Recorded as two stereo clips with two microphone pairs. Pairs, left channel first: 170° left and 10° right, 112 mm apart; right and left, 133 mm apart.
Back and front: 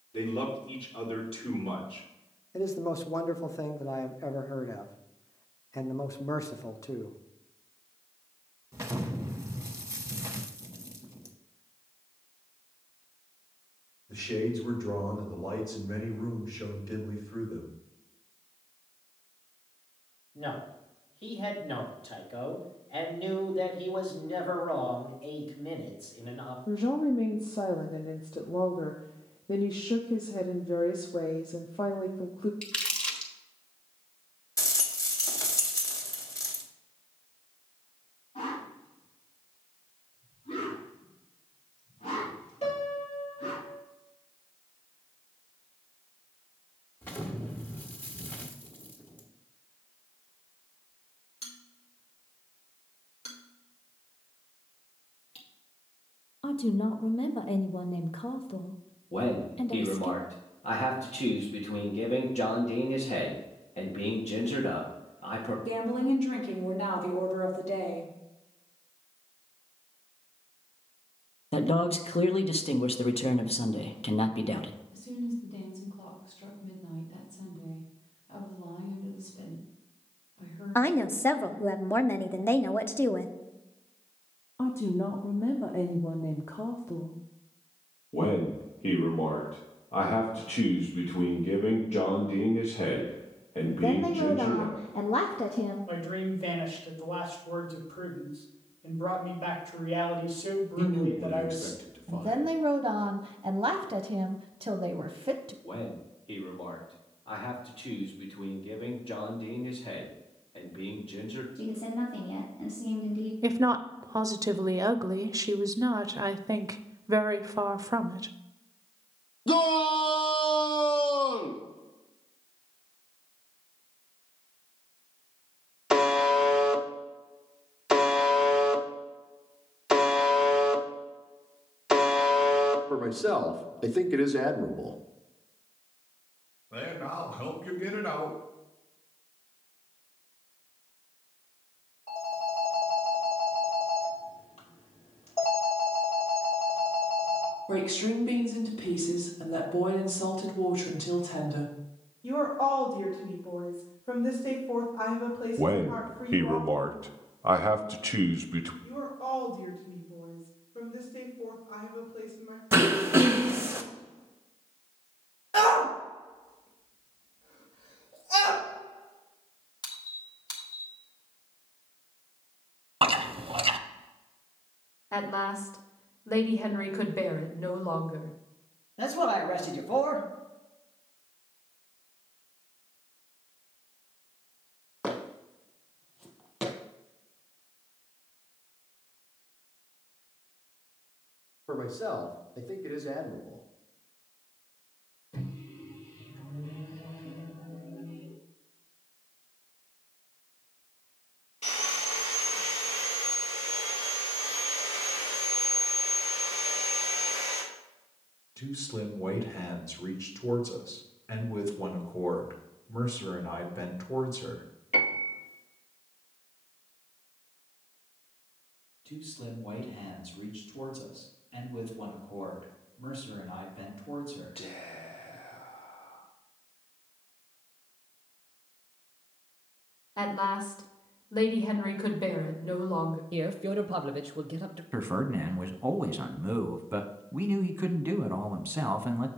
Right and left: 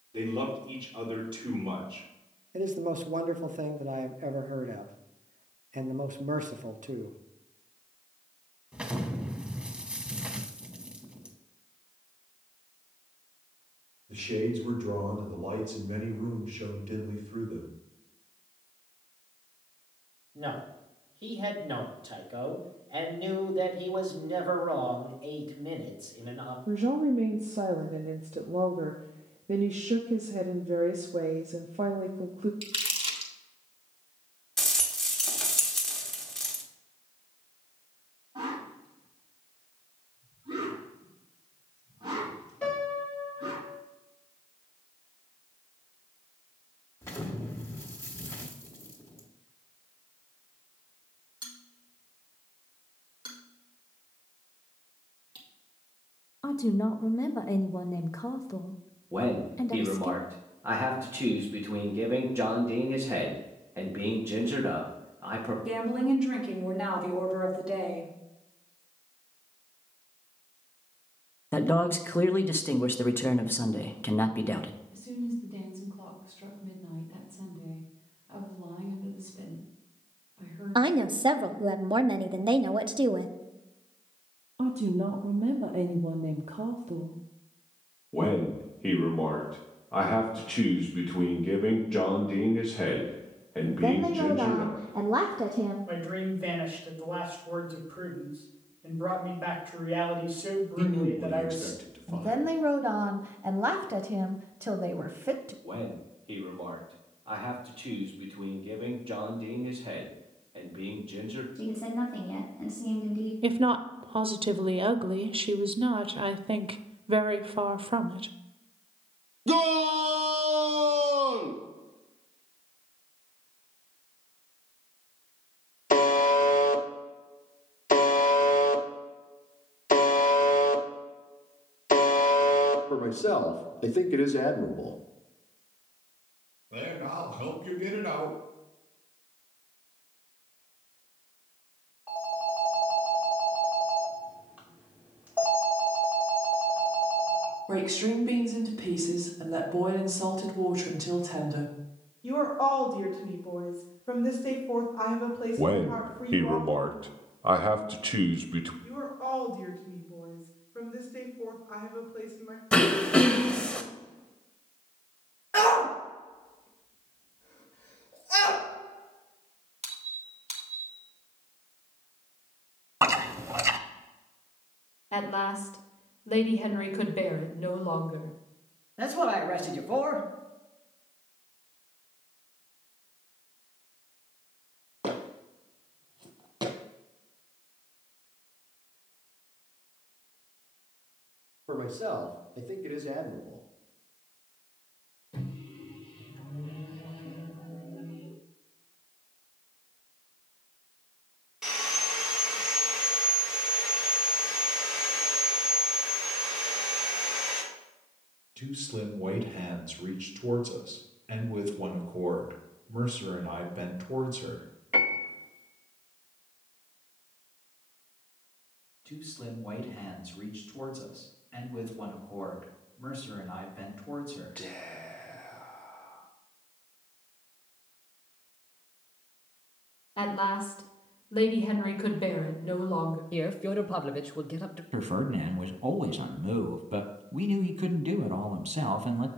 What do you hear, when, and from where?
0.1 s a man speaking: 140° left, 3.5 m
2.5 s a man speaking: 110° left, 0.8 m
8.7 s an explosion: 15° left, 0.9 m
14.1 s a man speaking: 115° left, 3 m
20.4 s a man speaking: 140° left, 3 m
26.7 s a woman speaking: 120° left, 0.6 m
32.6 s crumpling: 90° left, 1.2 m
34.6 s a rattle: 170° right, 1.3 m
38.4 s a whoosh: 145° left, 3.5 m
42.6 s a piano: 170° right, 2.5 m
47.0 s an explosion: 135° right, 1.3 m
51.4 s a bell: 145° left, 2 m
56.4 s a woman speaking: 155° right, 0.8 m
59.1 s a man speaking: 160° left, 1.5 m
65.7 s a woman speaking: 175° left, 3 m
71.5 s a man speaking: 165° right, 0.8 m
74.9 s a woman speaking: 165° left, 4 m
80.8 s a woman speaking: 115° left, 0.5 m
84.6 s a woman speaking: 110° left, 0.6 m
88.1 s a man speaking: 175° right, 1.4 m
93.7 s a woman speaking: 155° left, 0.7 m
95.8 s a man speaking: 165° left, 4.5 m
100.8 s a man speaking: 175° right, 2.5 m
102.1 s a woman speaking: 35° left, 0.6 m
105.6 s a man speaking: 135° left, 2.5 m
111.5 s a woman speaking: 155° right, 2.5 m
113.4 s a woman speaking: 50° left, 0.5 m
119.5 s a shout: 130° left, 1.0 m
125.9 s a buzzer: 95° right, 0.9 m
132.9 s a man speaking: 100° right, 1.0 m
136.7 s a man speaking: 95° left, 1.9 m
142.1 s a phone ringing: 170° left, 3 m
147.7 s a woman speaking: 155° left, 3 m
152.2 s a woman speaking: 155° right, 2 m
155.6 s a man speaking: 50° left, 0.6 m
158.8 s a woman speaking: 165° right, 4.5 m
162.7 s throat clearing: 20° right, 0.9 m
165.5 s a shout: 160° right, 2.5 m
169.8 s a squeak: 120° left, 1.6 m
173.0 s chewing: 25° left, 0.5 m
175.1 s a woman speaking: 125° right, 1.2 m
179.0 s a man speaking: 165° left, 2.0 m
185.0 s footsteps: 90° left, 2.5 m; by 186.8 s 75° left, 1.8 m
191.7 s a man speaking: 115° left, 1.7 m
195.3 s a microwave: 140° right, 1.6 m
201.6 s sawing: 175° left, 3.5 m
208.6 s a man speaking: 105° left, 1.7 m
214.9 s a piano: 165° left, 4 m
219.1 s a man speaking: 165° right, 4.5 m
224.6 s whispering: 170° right, 0.8 m
230.2 s a woman speaking: 140° right, 1.5 m
233.3 s a man speaking: 25° right, 0.6 m
234.9 s a man speaking: 60° left, 0.9 m